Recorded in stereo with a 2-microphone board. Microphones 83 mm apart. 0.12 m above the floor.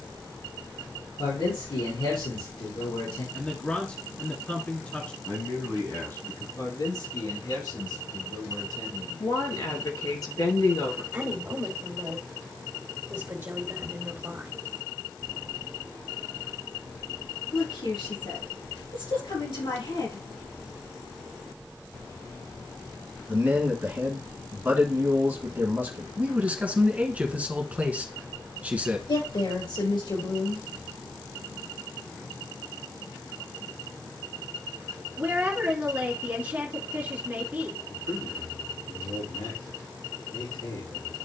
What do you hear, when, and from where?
1.2 s a man speaking: 75° left (ahead or behind), 5 m
3.3 s a man speaking: 15° left (ahead or behind), 1.9 m
5.2 s a man speaking: 30° left (ahead or behind), 3 m
6.6 s a man speaking: 55° left (ahead or behind), 3.5 m
9.2 s a woman speaking: 50° left (ahead or behind), 2.5 m
11.1 s a woman speaking: 25° right (ahead or behind), 2.5 m
17.5 s a woman speaking: 70° left (ahead or behind), 3 m
23.3 s a man speaking: 20° right (ahead or behind), 1.5 m
26.2 s a man speaking: 15° right (ahead or behind), 1.3 m
29.1 s a woman speaking: 75° left (ahead or behind), 6 m
35.2 s a woman speaking: 20° right (ahead or behind), 1.9 m
37.9 s a man speaking: 75° left (ahead or behind), 5 m